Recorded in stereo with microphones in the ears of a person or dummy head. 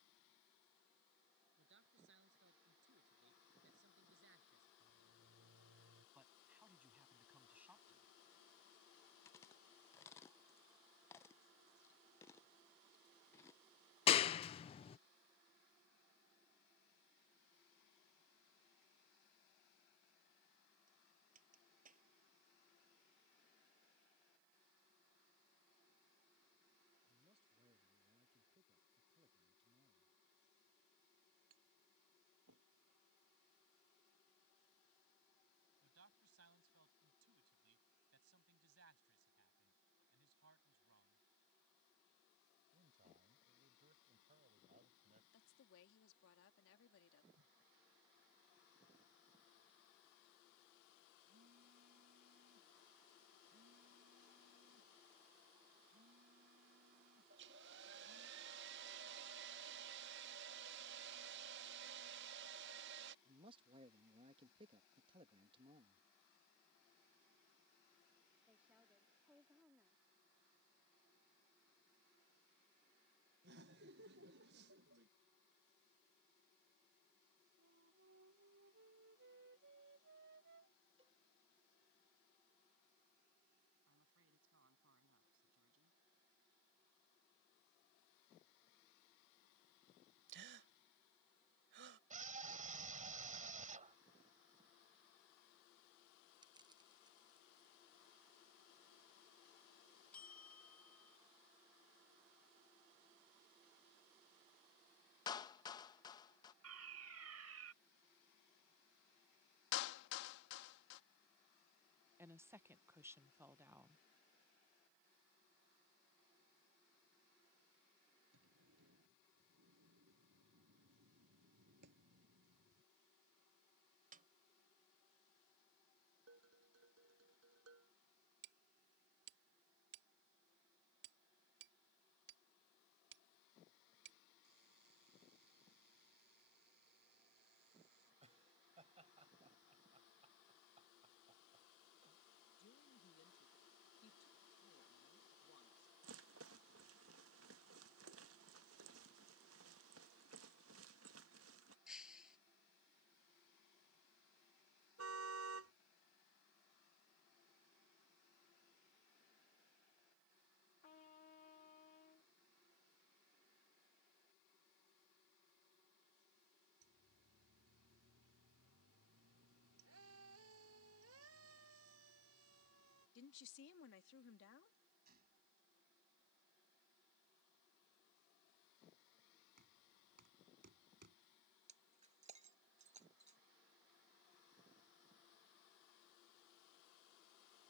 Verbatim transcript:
Well, Doctor Silence felt intuitively that something disastrous. But how did you happen to come to Shopton? Doctor Silence felt intuitively that something disastrous had happened, and his heart was wrung. In time, it would drift entirely out of connection. That's the way he was brought up, and everybody does. I must wire them where I can pick up a telegram tomorrow. They shouted, Hosanna! I'm afraid it's gone far enough, said Georgie. And a second cushion fell down. During the interview, he took care once. Didn't you see him when I threw him down?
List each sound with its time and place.
1.6 s a man speaking: 60° right (ahead or behind); by 4.7 s 65° right (ahead or behind)
4.8 s a microwave: 75° right (ahead or behind)
6.2 s a man speaking: 10° right (ahead or behind)
9.2 s chewing: 15° left (ahead or behind)
14.1 s a clap: 25° left (ahead or behind)
20.9 s a crack: 40° right (ahead or behind)
27.1 s a man speaking: 25° right (ahead or behind)
31.5 s tapping: 80° right
35.8 s a man speaking: 90° right
42.7 s a man speaking: 45° right (ahead or behind)
45.3 s a woman speaking: 70° left (ahead or behind)
47.3 s a whoosh: 80° right
51.2 s a phone buzzing: 55° right (ahead or behind)
57.3 s a hair dryer: 60° right (ahead or behind)
63.2 s a man speaking: 30° right (ahead or behind)
68.5 s a woman speaking: 5° right (ahead or behind)
73.4 s laughter: 55° right (ahead or behind)
77.6 s a flute: 60° right (ahead or behind)
81.0 s a cowbell: 30° right (ahead or behind)
83.9 s a woman speaking: 80° right
90.3 s a gasp: 65° right (ahead or behind)
92.1 s a scream: 35° right (ahead or behind)
96.4 s crushing: 20° right (ahead or behind)
100.1 s a bell: 5° left (ahead or behind)
105.3 s a clap: 20° left (ahead or behind)
106.6 s a fire alarm: 80° right
109.7 s a clap: 65° left (ahead or behind)
112.2 s a woman speaking: 10° right (ahead or behind)
118.3 s a sliding door: 85° right
121.8 s a thud: 60° right (ahead or behind)
124.1 s a snare drum: 40° right (ahead or behind)
126.3 s dishes clattering: 70° right (ahead or behind)
128.4 s hammering: 65° right (ahead or behind)
134.4 s a buzzer: 55° right (ahead or behind)
138.2 s laughter: 30° right (ahead or behind)
142.6 s a woman speaking: 65° left (ahead or behind)
146.0 s a rattle: 70° right (ahead or behind)
151.9 s breaking glass: centre (ahead or behind)
155.0 s a car horn: 80° right
160.8 s a trumpet: 40° left (ahead or behind)
166.8 s a siren: 85° right; by 173.1 s 80° right
173.2 s a woman speaking: 65° left (ahead or behind)
175.1 s a gunshot: 45° right (ahead or behind)
179.6 s knocking: 50° right (ahead or behind)
181.7 s breaking glass: 35° right (ahead or behind)